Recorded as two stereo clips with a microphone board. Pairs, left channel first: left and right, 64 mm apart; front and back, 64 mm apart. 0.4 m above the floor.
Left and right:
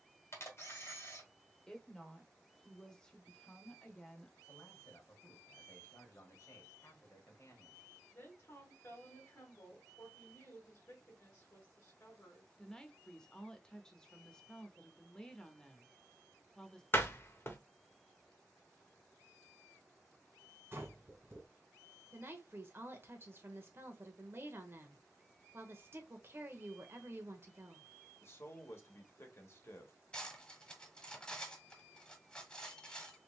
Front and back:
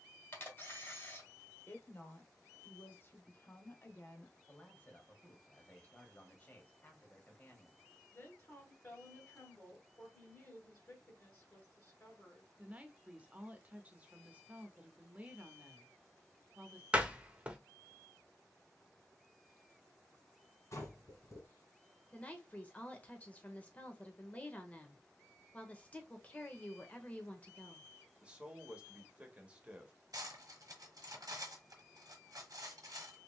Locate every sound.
0.3 s a camera shutter: 50° left, 2 m
1.7 s a woman speaking: 15° left, 0.9 m
4.5 s a man speaking: 60° left, 1.5 m
8.1 s a woman speaking: 50° left, 2 m
12.6 s a woman speaking: 155° left, 0.8 m
16.9 s a door slam: 120° left, 0.8 m
20.7 s breathing: 40° right, 2 m
22.1 s a woman speaking: 60° right, 1.1 m
28.2 s a man speaking: 115° left, 1.2 m
30.1 s cutlery clinking: 165° left, 1.1 m